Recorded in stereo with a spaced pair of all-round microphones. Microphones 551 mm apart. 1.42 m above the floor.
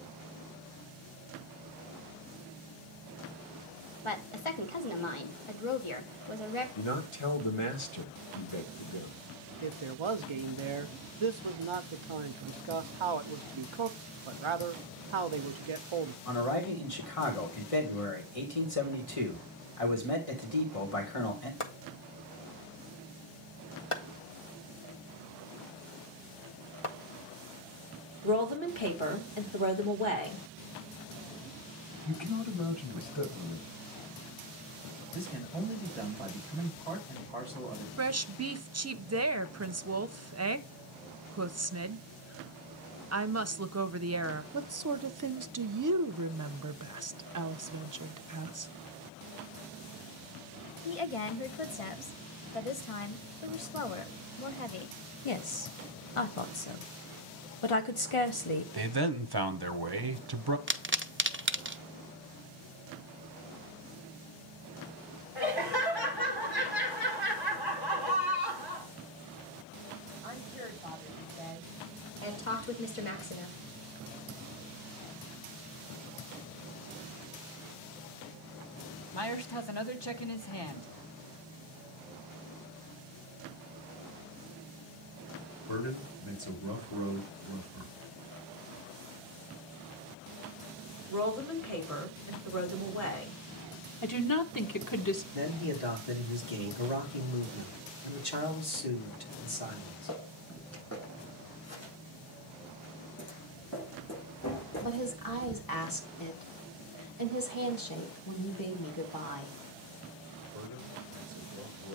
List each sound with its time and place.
4.0 s a woman speaking: 60° left (ahead or behind), 1.5 m
6.8 s a man speaking: 60° left (ahead or behind), 1.7 m
9.6 s a man speaking: 60° right (ahead or behind), 0.6 m
16.2 s a man speaking: 80° left, 2.0 m
21.6 s chopping: 65° left (ahead or behind), 1.2 m
28.2 s a woman speaking: 55° left (ahead or behind), 2 m
32.0 s a man speaking: 30° left (ahead or behind), 6 m
35.1 s a man speaking: 45° left (ahead or behind), 5 m
38.0 s a woman speaking: 30° right (ahead or behind), 0.6 m
44.5 s a woman speaking: 35° right (ahead or behind), 0.5 m
50.9 s a woman speaking: 75° left (ahead or behind), 1.0 m
55.2 s a woman speaking: 65° left (ahead or behind), 0.9 m
58.7 s a man speaking: 45° right (ahead or behind), 0.9 m
60.7 s a pop: 25° right (ahead or behind), 0.6 m
65.3 s laughter: 45° left (ahead or behind), 4.5 m
70.2 s a woman speaking: 45° left (ahead or behind), 5.5 m
72.2 s a woman speaking: 70° left (ahead or behind), 1.7 m
79.1 s a man speaking: 50° left (ahead or behind), 1.3 m
85.7 s a man speaking: 50° left (ahead or behind), 4.5 m
91.1 s a woman speaking: 35° left (ahead or behind), 3.5 m
94.0 s a woman speaking: 35° left (ahead or behind), 1.1 m
95.3 s a man speaking: 45° left (ahead or behind), 3.5 m
99.7 s footsteps: 25° left (ahead or behind), 3 m
104.8 s a woman speaking: 40° left (ahead or behind), 2.5 m
110.5 s a man speaking: 40° left (ahead or behind), 5.5 m